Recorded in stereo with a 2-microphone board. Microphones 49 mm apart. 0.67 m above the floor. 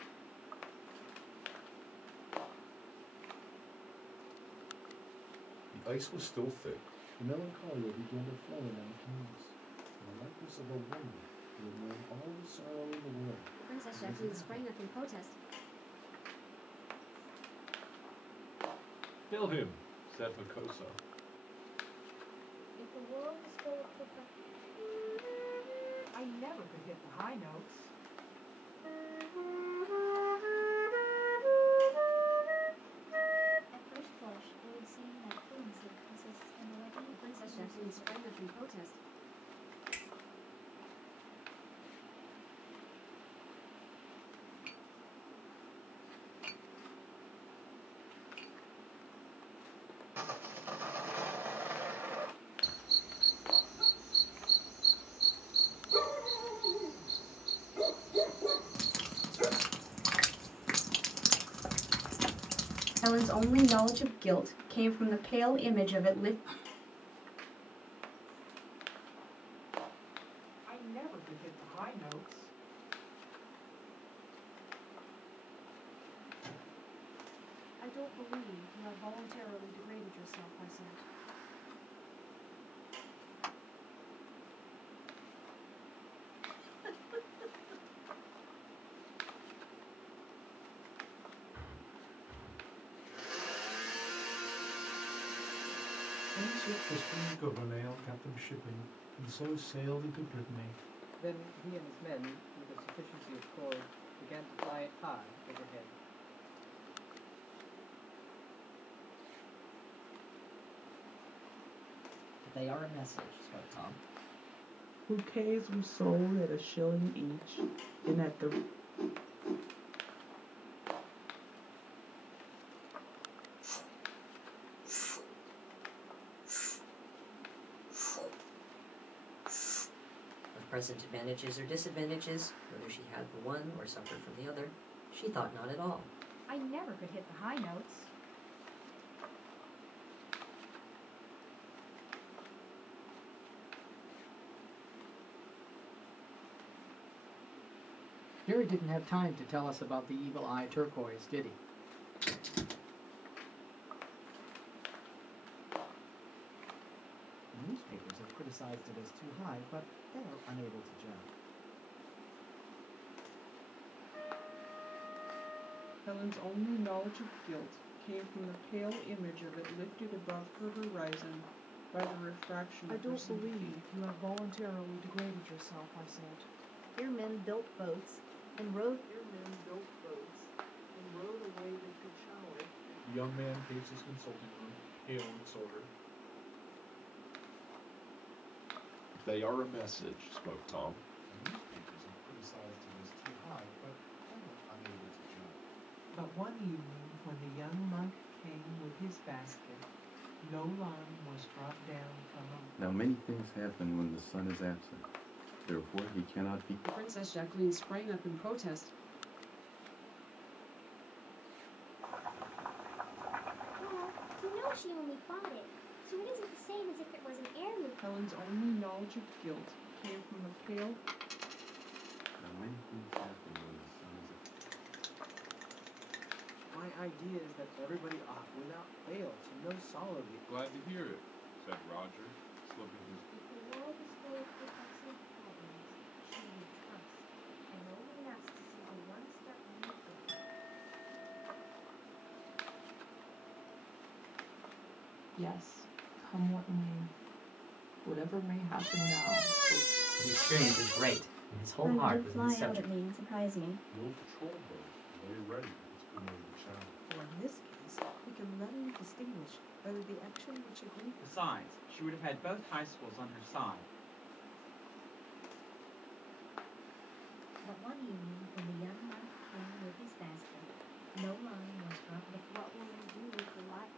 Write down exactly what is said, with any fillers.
The ice was still thick. The melancholia began to flow on the canvas, and the likeness of a woman who had known all the sorrow in the world. Princess Jacqueline sprang up in protest. Kill him, said Makosa. If the world is full of perfection, I never could hit the high notes. At first blush, it would seem that fluency consists in the letting the Princess Jacqueline sprang up in protest. Helen's only knowledge of guilt came from the pale image of it lit. I never could hit the high notes. I don't believe you have voluntarily degraded yourself, Lysette. Tristan Governale got them shipping, and so sailed into Brittany. Then he and his men, with a sufficiency of cord, began to fly it high overhead. They are a message, spoke Tom. Bouquets were sold at a shilling each, and at the present advantages or disadvantages, whether she had the one or suffered from the other, she thought not at all. I never could hit the high notes. Harry didn't have time to tell us about the Eagle Eye turquoise, did he? Newspapers have criticized it as too high, but they are unable to judge. Helen's only knowledge of guilt came from the pale image of it lifted above her horizon by the refraction of her sympathy. I don't believe you have voluntarily degraded yourself, I said. Your men built boats and rowed. Your men built boats and rowed a way they could channel it. The young man paced his consulting room, pale and sober. They are a message, spoke Tom. The newspapers have criticized it as too high, but they were unable to judge. But one evening, when the young monk came with his basket, no line was brought down from him. Now many things happen when the sun is absent. Therefore he cannot be... The Princess Jacqueline sprang up in protest. Well, you know she only bought it, so it isn't the same as if it was an heirloom. Helen's only knowledge of guilt came from the pale... Now many things happen when the sun is absent. My idea is that everybody ought, without fail, to know solidly. Glad to hear it, said Roger, slipping his... If the world is full of perplexing problems, she needs us, and no one asks to see the one step we take. Yes, come what may. Whatever may happen now. His experience is great, and his whole heart was in the subject. Fly out at me and surprise me. The old patrol boat lay ready with its familiar channel. Or in this case, we can readily distinguish whether the action which agreed. Besides, she would have had both high schools on her side. But one evening, when the young monk came with his basket, no line was dropped. But what will we do with the light?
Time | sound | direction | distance
5.7 | a man speaking | 15° right (ahead or behind) | 1.6 m
7.2 | a man speaking | 30° right (ahead or behind) | 0.9 m
13.6 | a woman speaking | centre (ahead or behind) | 0.5 m
19.3 | a man speaking | 25° left (ahead or behind) | 0.8 m
22.8 | a woman speaking | 50° right (ahead or behind) | 1.0 m
24.4 | a flute | 30° left (ahead or behind) | 1.0 m
26.1 | a woman speaking | 30° left (ahead or behind) | 0.9 m
28.8 | a flute | 55° right (ahead or behind) | 0.6 m
33.7 | a woman speaking | 5° right (ahead or behind) | 1.7 m
37.1 | a woman speaking | 25° right (ahead or behind) | 0.7 m
39.9 | a finger snap | 25° right (ahead or behind) | 1.3 m
44.7 | tapping | 25° right (ahead or behind) | 0.7 m
50.2 | sawing | 50° right (ahead or behind) | 0.6 m
52.6 | a dog barking | 10° right (ahead or behind) | 1.4 m
58.8 | dripping | 10° left (ahead or behind) | 0.5 m
63.0 | a woman speaking | 20° left (ahead or behind) | 1.8 m
66.5 | a cough | 30° right (ahead or behind) | 1.6 m
70.7 | a woman speaking | 20° right (ahead or behind) | 1.7 m
76.4 | a microwave | 15° left (ahead or behind) | 1.6 m
77.8 | a woman speaking | 20° left (ahead or behind) | 1.7 m
83.4 | crushing | 20° left (ahead or behind) | 1.7 m
86.4 | a giggle | 25° right (ahead or behind) | 1.4 m
91.5 | breathing | 50° right (ahead or behind) | 1.0 m
93.1 | a blender | 15° right (ahead or behind) | 0.8 m
96.3 | a man speaking | 10° left (ahead or behind) | 1.7 m
101.2 | a man speaking | 15° left (ahead or behind) | 0.6 m
112.5 | a man speaking | 45° left (ahead or behind) | 1.0 m
115.1 | a woman speaking | 40° right (ahead or behind) | 0.6 m
117.5 | a whoosh | 15° left (ahead or behind) | 1.3 m
123.6 | a whoosh | 20° left (ahead or behind) | 0.5 m
130.6 | a man speaking | 35° right (ahead or behind) | 1.2 m
136.5 | a woman speaking | 25° right (ahead or behind) | 0.6 m
148.5 | a man speaking | 15° right (ahead or behind) | 0.6 m
152.2 | a crack | 25° left (ahead or behind) | 1.5 m
157.5 | a man speaking | 20° right (ahead or behind) | 0.6 m
164.1 | a trumpet | centre (ahead or behind) | 0.7 m
166.1 | a woman speaking | 15° left (ahead or behind) | 0.8 m
172.9 | a woman speaking | 25° right (ahead or behind) | 0.6 m
177.0 | a woman speaking | 25° right (ahead or behind) | 0.5 m
179.1 | a woman speaking | 35° right (ahead or behind) | 1.0 m
183.0 | a man speaking | 35° left (ahead or behind) | 0.9 m
189.2 | a man speaking | 15° left (ahead or behind) | 0.6 m
191.3 | a man speaking | 15° left (ahead or behind) | 1.7 m
196.1 | a woman speaking | 15° right (ahead or behind) | 1.1 m
202.8 | a man speaking | 30° left (ahead or behind) | 0.5 m
206.8 | a woman speaking | 10° right (ahead or behind) | 0.7 m
212.0 | boiling | 40° right (ahead or behind) | 1.2 m
213.8 | a woman speaking | 35° left (ahead or behind) | 0.7 m
218.0 | a woman speaking | 15° right (ahead or behind) | 0.8 m
221.1 | a dropped coin | centre (ahead or behind) | 1.0 m
222.4 | a man speaking | 20° left (ahead or behind) | 0.7 m
224.4 | a finger snap | 20° right (ahead or behind) | 0.8 m
226.7 | a man speaking | 25° left (ahead or behind) | 0.6 m
230.5 | a man speaking | 25° left (ahead or behind) | 0.5 m
233.3 | a woman speaking | 30° right (ahead or behind) | 1.9 m
240.3 | a clink | 25° left (ahead or behind) | 1.7 m
245.4 | a woman speaking | 10° left (ahead or behind) | 1.0 m
248.8 | a squeak | 30° right (ahead or behind) | 1.5 m
250.2 | a man speaking | 45° right (ahead or behind) | 1.2 m
251.8 | a woman speaking | 10° right (ahead or behind) | 1.2 m
253.9 | a man speaking | 30° right (ahead or behind) | 1.5 m
257.1 | a woman speaking | 10° left (ahead or behind) | 0.6 m
261.2 | a woman speaking | 35° left (ahead or behind) | 1.3 m
267.6 | a woman speaking | centre (ahead or behind) | 1.5 m
272.5 | a woman speaking | 35° left (ahead or behind) | 0.8 m